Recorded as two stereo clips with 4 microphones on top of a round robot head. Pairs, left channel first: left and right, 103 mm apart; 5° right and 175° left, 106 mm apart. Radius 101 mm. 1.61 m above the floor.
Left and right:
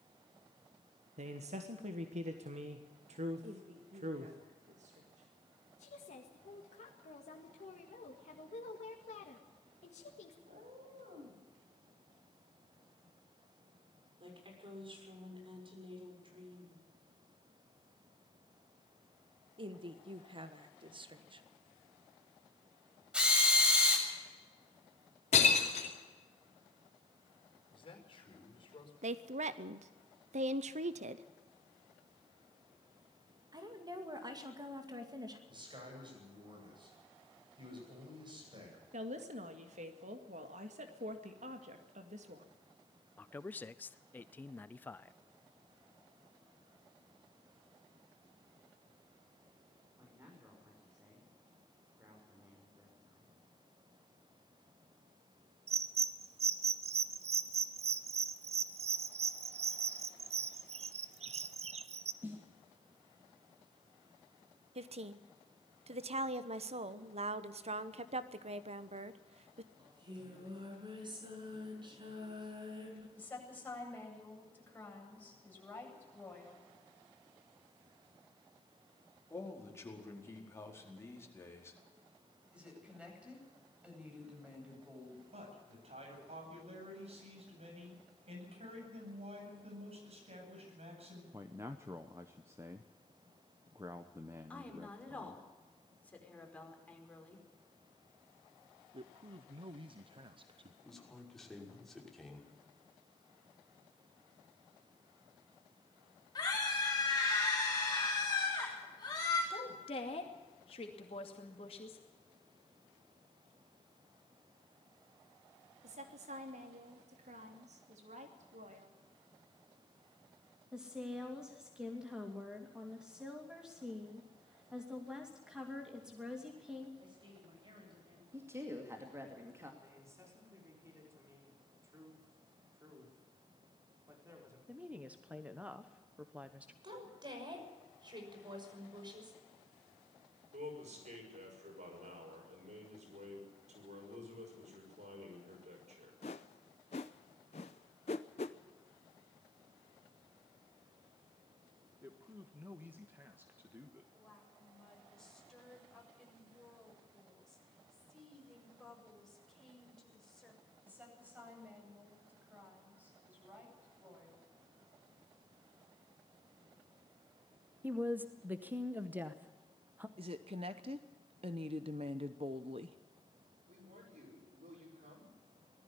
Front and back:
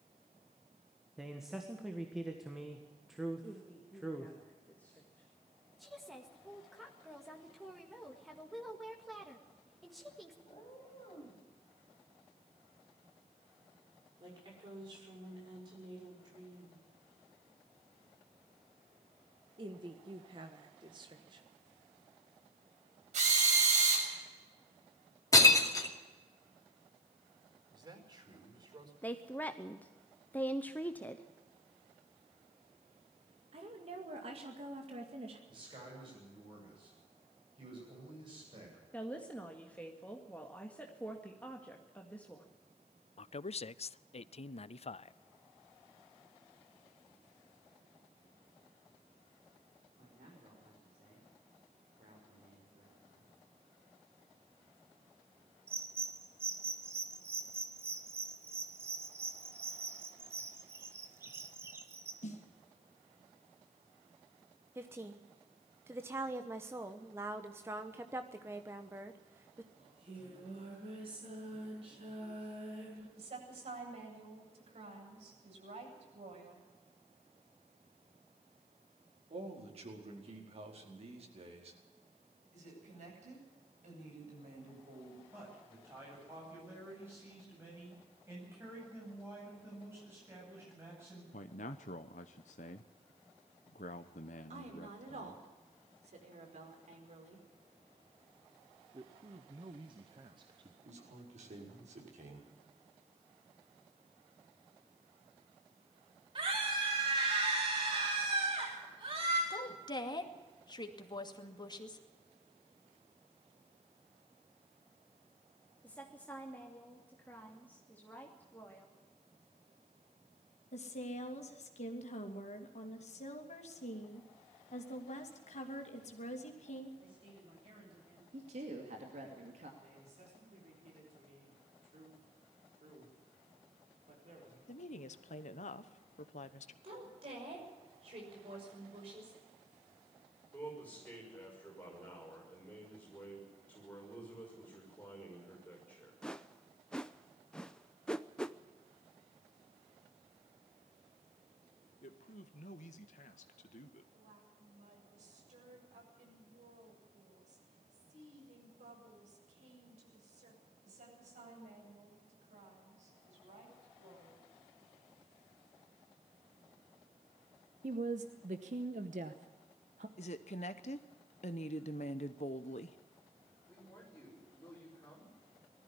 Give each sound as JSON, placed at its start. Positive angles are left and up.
{"t": 1.2, "sound": "a man speaking", "azimuth_deg": -95, "distance_m": 1.4}
{"t": 3.4, "sound": "a woman speaking", "azimuth_deg": -80, "distance_m": 1.9}
{"t": 5.8, "sound": "a woman speaking", "azimuth_deg": 90, "distance_m": 1.6}
{"t": 10.4, "sound": "a cat meowing", "azimuth_deg": -70, "distance_m": 3.5}
{"t": 14.2, "sound": "a woman speaking", "azimuth_deg": -125, "distance_m": 7.0}
{"t": 19.6, "sound": "a woman speaking", "azimuth_deg": -130, "distance_m": 1.6}
{"t": 23.1, "sound": "a drill", "azimuth_deg": -170, "distance_m": 7.0}
{"t": 25.3, "sound": "breaking glass", "azimuth_deg": 55, "distance_m": 2.5}
{"t": 27.7, "sound": "a man speaking", "azimuth_deg": 130, "distance_m": 5.0}
{"t": 29.0, "sound": "a woman speaking", "azimuth_deg": -80, "distance_m": 0.7}
{"t": 33.5, "sound": "a woman speaking", "azimuth_deg": -140, "distance_m": 2.0}
{"t": 35.5, "sound": "a man speaking", "azimuth_deg": -130, "distance_m": 9.5}
{"t": 38.9, "sound": "a woman speaking", "azimuth_deg": -85, "distance_m": 1.9}
{"t": 43.2, "sound": "a man speaking", "azimuth_deg": 15, "distance_m": 0.6}
{"t": 50.0, "sound": "a man speaking", "azimuth_deg": -155, "distance_m": 6.0}
{"t": 55.7, "sound": "a bird", "azimuth_deg": -110, "distance_m": 0.7}
{"t": 62.2, "sound": "a snare drum", "azimuth_deg": -15, "distance_m": 2.5}
{"t": 64.8, "sound": "a woman speaking", "azimuth_deg": -110, "distance_m": 1.1}
{"t": 69.8, "sound": "singing", "azimuth_deg": -130, "distance_m": 6.0}
{"t": 73.2, "sound": "a woman speaking", "azimuth_deg": 165, "distance_m": 9.0}
{"t": 79.3, "sound": "a man speaking", "azimuth_deg": 155, "distance_m": 4.5}
{"t": 82.5, "sound": "a woman speaking", "azimuth_deg": -170, "distance_m": 9.5}
{"t": 85.3, "sound": "a man speaking", "azimuth_deg": -110, "distance_m": 8.5}
{"t": 91.3, "sound": "a man speaking", "azimuth_deg": -15, "distance_m": 0.7}
{"t": 94.5, "sound": "a woman speaking", "azimuth_deg": 165, "distance_m": 5.5}
{"t": 98.9, "sound": "a man speaking", "azimuth_deg": -130, "distance_m": 0.8}
{"t": 100.8, "sound": "a man speaking", "azimuth_deg": 175, "distance_m": 5.5}
{"t": 106.3, "sound": "a scream", "azimuth_deg": 140, "distance_m": 4.5}
{"t": 109.5, "sound": "a woman speaking", "azimuth_deg": 45, "distance_m": 2.5}
{"t": 115.8, "sound": "a woman speaking", "azimuth_deg": -80, "distance_m": 3.0}
{"t": 120.7, "sound": "a woman speaking", "azimuth_deg": -5, "distance_m": 2.5}
{"t": 127.0, "sound": "a woman speaking", "azimuth_deg": -130, "distance_m": 9.0}
{"t": 128.3, "sound": "a woman speaking", "azimuth_deg": -155, "distance_m": 2.5}
{"t": 129.8, "sound": "a man speaking", "azimuth_deg": -150, "distance_m": 5.5}
{"t": 134.7, "sound": "a woman speaking", "azimuth_deg": -10, "distance_m": 1.1}
{"t": 136.8, "sound": "a woman speaking", "azimuth_deg": -135, "distance_m": 6.0}
{"t": 140.5, "sound": "a man speaking", "azimuth_deg": -80, "distance_m": 6.5}
{"t": 146.2, "sound": "a whoosh", "azimuth_deg": 80, "distance_m": 0.6}
{"t": 152.0, "sound": "a man speaking", "azimuth_deg": -15, "distance_m": 1.3}
{"t": 154.1, "sound": "a woman speaking", "azimuth_deg": 175, "distance_m": 7.5}
{"t": 160.8, "sound": "a woman speaking", "azimuth_deg": -165, "distance_m": 9.0}
{"t": 167.8, "sound": "a woman speaking", "azimuth_deg": -160, "distance_m": 0.9}
{"t": 170.2, "sound": "a woman speaking", "azimuth_deg": -40, "distance_m": 0.8}
{"t": 173.7, "sound": "a man speaking", "azimuth_deg": -80, "distance_m": 6.5}